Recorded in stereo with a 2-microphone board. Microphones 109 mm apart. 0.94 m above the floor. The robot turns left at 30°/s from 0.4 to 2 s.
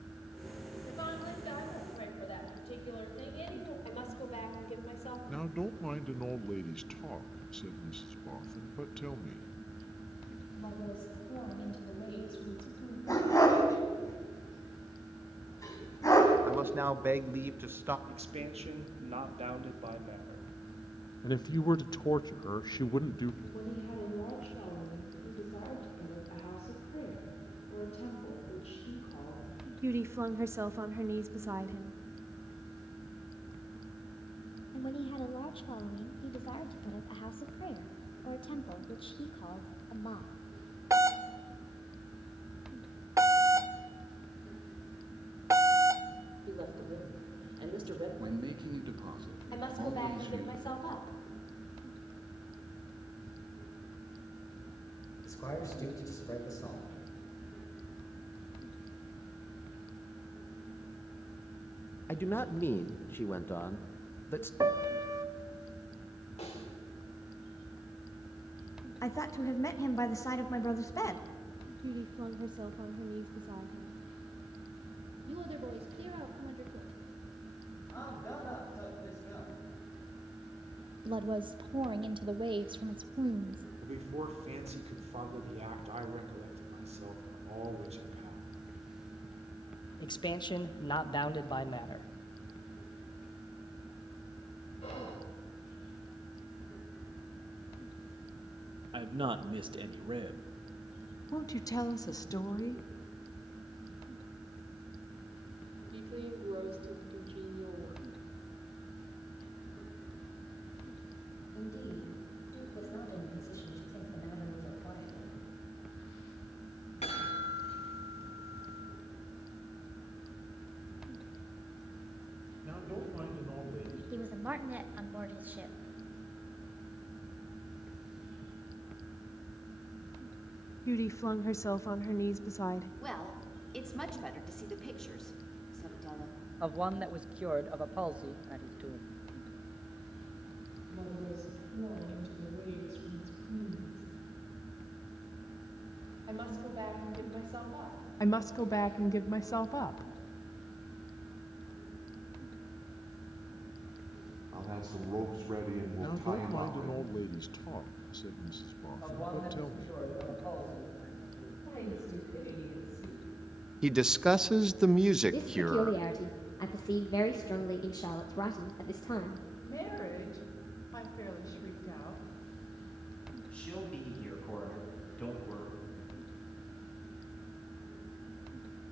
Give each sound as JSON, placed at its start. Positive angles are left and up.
{"t": 0.9, "sound": "a woman speaking", "azimuth_deg": 145, "distance_m": 5.0}
{"t": 3.9, "sound": "a woman speaking", "side_deg": 75, "distance_m": 3.0}
{"t": 5.3, "sound": "a man speaking", "side_deg": 5, "distance_m": 0.6}
{"t": 10.6, "sound": "a woman speaking", "side_deg": 50, "distance_m": 8.0}
{"t": 13.1, "sound": "a dog barking", "side_deg": 30, "distance_m": 3.5}
{"t": 16.4, "sound": "a man speaking", "side_deg": -20, "distance_m": 0.8}
{"t": 18.1, "sound": "a man speaking", "side_deg": -70, "distance_m": 1.5}
{"t": 21.2, "sound": "a man speaking", "side_deg": 40, "distance_m": 0.5}
{"t": 23.4, "sound": "a woman speaking", "side_deg": 75, "distance_m": 3.0}
{"t": 29.8, "sound": "a woman speaking", "side_deg": -25, "distance_m": 0.9}
{"t": 34.7, "sound": "a woman speaking", "side_deg": 55, "distance_m": 1.4}
{"t": 40.9, "sound": "a doorbell", "side_deg": -30, "distance_m": 0.8}
{"t": 46.5, "sound": "a woman speaking", "side_deg": -50, "distance_m": 3.5}
{"t": 48.2, "sound": "a man speaking", "side_deg": -45, "distance_m": 1.7}
{"t": 49.5, "sound": "a woman speaking", "side_deg": 45, "distance_m": 3.5}
{"t": 55.2, "sound": "a man speaking", "side_deg": 30, "distance_m": 4.5}
{"t": 62.1, "sound": "a man speaking", "side_deg": 20, "distance_m": 0.9}
{"t": 64.6, "sound": "a piano", "side_deg": -30, "distance_m": 1.1}
{"t": 66.4, "sound": "a snare drum", "side_deg": 80, "distance_m": 4.0}
{"t": 69.0, "sound": "a woman speaking", "side_deg": 30, "distance_m": 1.3}
{"t": 71.8, "sound": "a woman speaking", "side_deg": -45, "distance_m": 0.7}
{"t": 75.3, "sound": "a woman speaking", "side_deg": -65, "distance_m": 1.5}
{"t": 77.9, "sound": "a man speaking", "side_deg": 20, "distance_m": 5.0}
{"t": 81.0, "sound": "a woman speaking", "side_deg": -50, "distance_m": 1.0}
{"t": 83.8, "sound": "a man speaking", "side_deg": -80, "distance_m": 2.5}
{"t": 90.0, "sound": "a man speaking", "side_deg": 45, "distance_m": 1.0}
{"t": 94.8, "sound": "whispering", "side_deg": 85, "distance_m": 3.5}
{"t": 98.9, "sound": "a man speaking", "side_deg": -50, "distance_m": 1.1}
{"t": 101.3, "sound": "a woman speaking", "side_deg": 35, "distance_m": 1.2}
{"t": 105.9, "sound": "a woman speaking", "side_deg": -60, "distance_m": 2.5}
{"t": 111.5, "sound": "a woman speaking", "side_deg": 30, "distance_m": 6.0}
{"t": 117.0, "sound": "a chime", "side_deg": 85, "distance_m": 9.5}
{"t": 122.6, "sound": "a man speaking", "side_deg": -15, "distance_m": 5.0}
{"t": 124.1, "sound": "a woman speaking", "side_deg": -15, "distance_m": 1.6}
{"t": 130.9, "sound": "a woman speaking", "side_deg": 30, "distance_m": 0.6}
{"t": 133.0, "sound": "a woman speaking", "side_deg": 5, "distance_m": 2.5}
{"t": 136.6, "sound": "a man speaking", "side_deg": -10, "distance_m": 0.6}
{"t": 140.9, "sound": "a woman speaking", "side_deg": -75, "distance_m": 5.5}
{"t": 146.3, "sound": "a woman speaking", "side_deg": -45, "distance_m": 4.5}
{"t": 148.2, "sound": "a woman speaking", "side_deg": 30, "distance_m": 0.8}
{"t": 154.5, "sound": "a man speaking", "side_deg": -40, "distance_m": 2.0}
{"t": 156.0, "sound": "a man speaking", "side_deg": 40, "distance_m": 0.6}
{"t": 159.0, "sound": "a man speaking", "side_deg": 15, "distance_m": 6.5}
{"t": 161.7, "sound": "a woman speaking", "side_deg": 25, "distance_m": 6.5}
{"t": 163.8, "sound": "a man speaking", "side_deg": -5, "distance_m": 0.6}
{"t": 165.3, "sound": "a woman speaking", "side_deg": 35, "distance_m": 1.1}
{"t": 169.6, "sound": "a woman speaking", "side_deg": 35, "distance_m": 3.5}
{"t": 173.5, "sound": "a man speaking", "side_deg": 10, "distance_m": 7.5}